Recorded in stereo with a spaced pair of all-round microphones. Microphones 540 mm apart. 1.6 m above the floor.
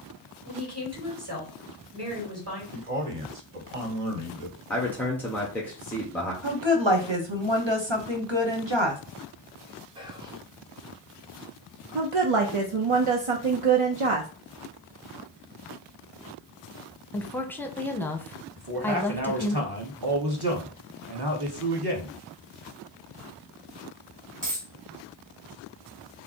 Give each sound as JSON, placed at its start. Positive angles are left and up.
{"t": 0.4, "sound": "a woman speaking", "side_deg": -45, "distance_m": 3.0}
{"t": 2.7, "sound": "a man speaking", "side_deg": -75, "distance_m": 1.2}
{"t": 4.7, "sound": "a man speaking", "side_deg": 5, "distance_m": 1.1}
{"t": 6.4, "sound": "a woman speaking", "side_deg": -55, "distance_m": 1.1}
{"t": 9.9, "sound": "whispering", "side_deg": -10, "distance_m": 1.3}
{"t": 11.9, "sound": "a woman speaking", "side_deg": -70, "distance_m": 0.7}
{"t": 17.1, "sound": "a woman speaking", "side_deg": 5, "distance_m": 0.7}
{"t": 18.6, "sound": "a man speaking", "side_deg": -45, "distance_m": 1.4}
{"t": 24.4, "sound": "a dropped coin", "side_deg": -35, "distance_m": 1.3}